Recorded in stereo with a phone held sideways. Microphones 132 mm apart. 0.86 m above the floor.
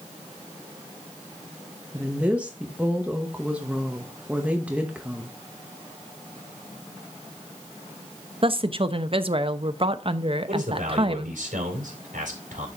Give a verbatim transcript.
But in this the old oak was wrong, for they did come. Thus the children of Israel were brought under at that time. What is the value of these stones? Asked Tom.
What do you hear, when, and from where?
1.9 s a woman speaking: 10° right (ahead or behind), 1.0 m
8.4 s a woman speaking: 45° right (ahead or behind), 0.6 m
10.5 s a man speaking: 80° right, 3 m